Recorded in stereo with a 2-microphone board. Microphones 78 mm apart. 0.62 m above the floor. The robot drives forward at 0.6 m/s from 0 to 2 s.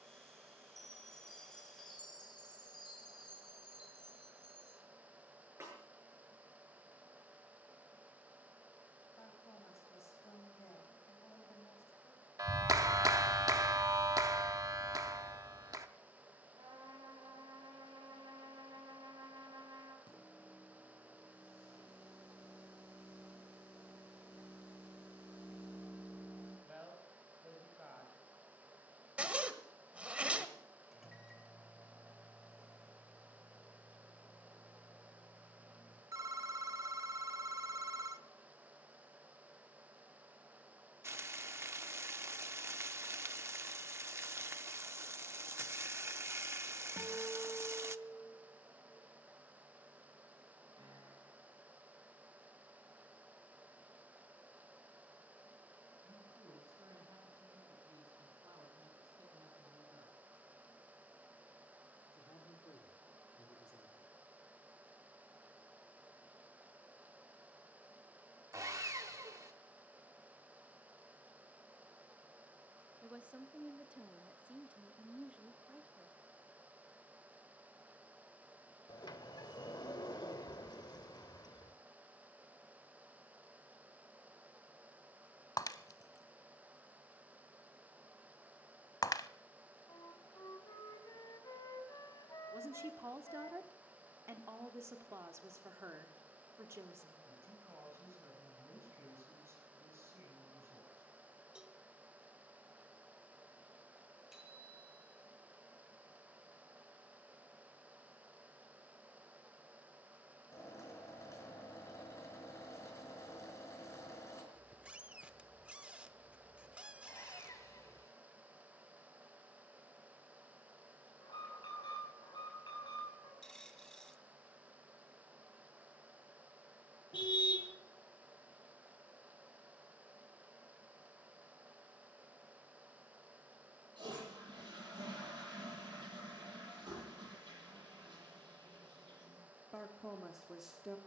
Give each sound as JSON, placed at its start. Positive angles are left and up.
{"t": 0.8, "sound": "a chime", "side_deg": 55, "distance_m": 3.0}
{"t": 5.6, "sound": "a snare drum", "side_deg": -35, "distance_m": 6.5}
{"t": 9.2, "sound": "a woman speaking", "side_deg": 35, "distance_m": 4.0}
{"t": 12.4, "sound": "a clap", "side_deg": -45, "distance_m": 0.9}
{"t": 16.6, "sound": "a trumpet", "side_deg": -70, "distance_m": 4.5}
{"t": 20.1, "sound": "a microwave", "side_deg": 75, "distance_m": 5.0}
{"t": 26.6, "sound": "a woman speaking", "side_deg": -10, "distance_m": 3.5}
{"t": 29.2, "sound": "a zipper", "side_deg": -15, "distance_m": 1.1}
{"t": 30.9, "sound": "a microwave", "side_deg": -5, "distance_m": 2.5}
{"t": 36.1, "sound": "a phone ringing", "side_deg": -50, "distance_m": 0.9}
{"t": 41.0, "sound": "frying", "side_deg": -35, "distance_m": 0.5}
{"t": 47.0, "sound": "a guitar", "side_deg": -15, "distance_m": 1.1}
{"t": 50.8, "sound": "a piano", "side_deg": -60, "distance_m": 8.0}
{"t": 56.0, "sound": "a man speaking", "side_deg": -55, "distance_m": 5.5}
{"t": 62.1, "sound": "a man speaking", "side_deg": 55, "distance_m": 2.0}
{"t": 68.5, "sound": "sawing", "side_deg": -45, "distance_m": 1.3}
{"t": 73.0, "sound": "a woman speaking", "side_deg": -15, "distance_m": 0.6}
{"t": 78.9, "sound": "a sliding door", "side_deg": 60, "distance_m": 0.7}
{"t": 85.6, "sound": "breaking glass", "side_deg": 50, "distance_m": 0.6}
{"t": 89.9, "sound": "a flute", "side_deg": 55, "distance_m": 1.2}
{"t": 92.5, "sound": "a woman speaking", "side_deg": -35, "distance_m": 1.4}
{"t": 97.2, "sound": "a man speaking", "side_deg": -35, "distance_m": 4.5}
{"t": 101.5, "sound": "a cowbell", "side_deg": -10, "distance_m": 1.4}
{"t": 104.3, "sound": "a bicycle bell", "side_deg": -5, "distance_m": 5.0}
{"t": 110.5, "sound": "a drill", "side_deg": 40, "distance_m": 4.0}
{"t": 114.5, "sound": "a squeak", "side_deg": -15, "distance_m": 0.8}
{"t": 117.0, "sound": "sawing", "side_deg": 45, "distance_m": 3.5}
{"t": 121.2, "sound": "an alarm", "side_deg": 75, "distance_m": 4.5}
{"t": 123.4, "sound": "a dropped coin", "side_deg": 10, "distance_m": 1.0}
{"t": 127.1, "sound": "a car horn", "side_deg": 85, "distance_m": 2.5}
{"t": 134.0, "sound": "a toilet flushing", "side_deg": -75, "distance_m": 9.0}
{"t": 139.7, "sound": "a woman speaking", "side_deg": -5, "distance_m": 1.1}